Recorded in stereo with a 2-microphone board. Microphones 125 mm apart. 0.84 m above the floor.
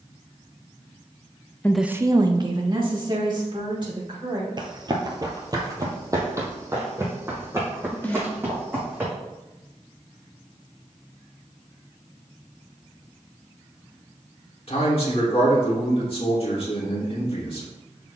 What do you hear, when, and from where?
1.6 s a woman speaking: 15° left (ahead or behind), 0.5 m; by 4.5 s 40° right (ahead or behind), 4 m
4.6 s running footsteps: 40° right (ahead or behind), 1.1 m; by 9.0 s 20° right (ahead or behind), 3.5 m
8.0 s a snare drum: 15° left (ahead or behind), 1.1 m
14.7 s a man speaking: 50° left (ahead or behind), 2.5 m